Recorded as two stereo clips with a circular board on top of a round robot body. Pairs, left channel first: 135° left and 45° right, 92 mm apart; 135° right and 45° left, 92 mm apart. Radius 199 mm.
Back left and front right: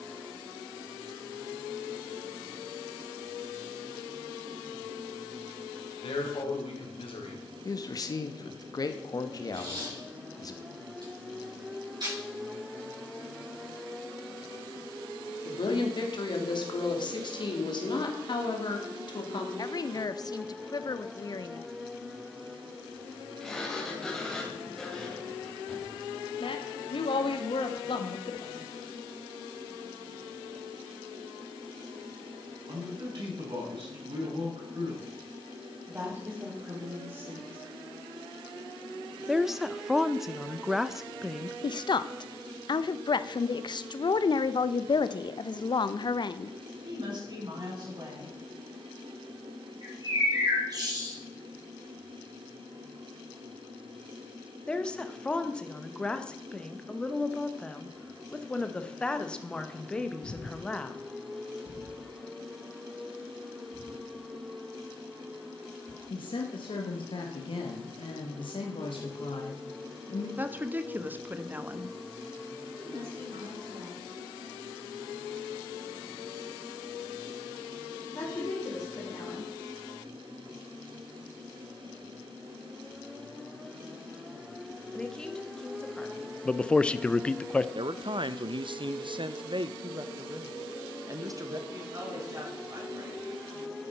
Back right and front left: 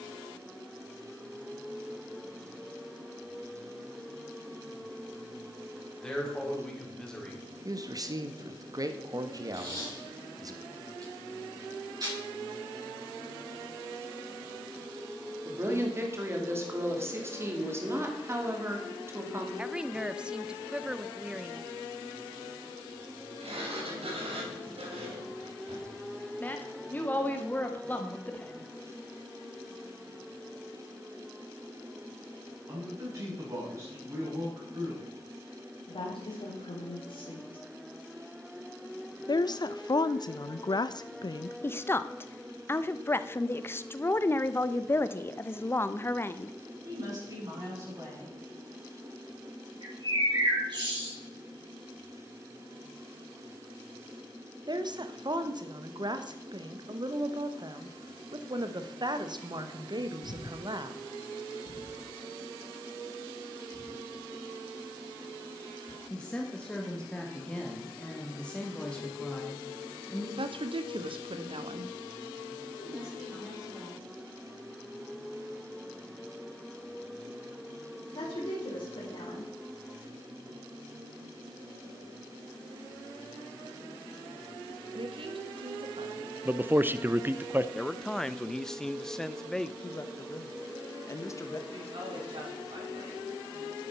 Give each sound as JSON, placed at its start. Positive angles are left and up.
{"t": 6.0, "sound": "a man speaking", "azimuth_deg": 145, "distance_m": 3.0}
{"t": 7.7, "sound": "a man speaking", "azimuth_deg": 90, "distance_m": 1.1}
{"t": 9.5, "sound": "tape being pulled", "azimuth_deg": 0, "distance_m": 7.5}
{"t": 15.4, "sound": "a woman speaking", "azimuth_deg": 105, "distance_m": 2.5}
{"t": 19.6, "sound": "a woman speaking", "azimuth_deg": 120, "distance_m": 0.9}
{"t": 23.4, "sound": "a sliding door", "azimuth_deg": 50, "distance_m": 3.0}
{"t": 26.4, "sound": "a woman speaking", "azimuth_deg": 155, "distance_m": 1.8}
{"t": 32.7, "sound": "a man speaking", "azimuth_deg": -15, "distance_m": 6.5}
{"t": 35.9, "sound": "a woman speaking", "azimuth_deg": -110, "distance_m": 2.5}
{"t": 39.3, "sound": "a woman speaking", "azimuth_deg": -130, "distance_m": 0.7}
{"t": 41.6, "sound": "a woman speaking", "azimuth_deg": 165, "distance_m": 0.8}
{"t": 46.8, "sound": "a woman speaking", "azimuth_deg": -5, "distance_m": 7.0}
{"t": 49.8, "sound": "a bird", "azimuth_deg": 5, "distance_m": 4.5}
{"t": 54.7, "sound": "a woman speaking", "azimuth_deg": 60, "distance_m": 1.4}
{"t": 60.2, "sound": "breathing", "azimuth_deg": -170, "distance_m": 1.5}
{"t": 66.1, "sound": "a woman speaking", "azimuth_deg": 145, "distance_m": 1.7}
{"t": 70.4, "sound": "a woman speaking", "azimuth_deg": 25, "distance_m": 1.1}
{"t": 72.8, "sound": "a woman speaking", "azimuth_deg": -60, "distance_m": 4.5}
{"t": 78.2, "sound": "a woman speaking", "azimuth_deg": -165, "distance_m": 3.0}
{"t": 84.9, "sound": "a woman speaking", "azimuth_deg": 55, "distance_m": 1.6}
{"t": 86.5, "sound": "a man speaking", "azimuth_deg": 75, "distance_m": 0.7}
{"t": 87.8, "sound": "a man speaking", "azimuth_deg": -50, "distance_m": 0.7}
{"t": 89.8, "sound": "a woman speaking", "azimuth_deg": -85, "distance_m": 1.4}
{"t": 91.7, "sound": "a woman speaking", "azimuth_deg": 15, "distance_m": 5.5}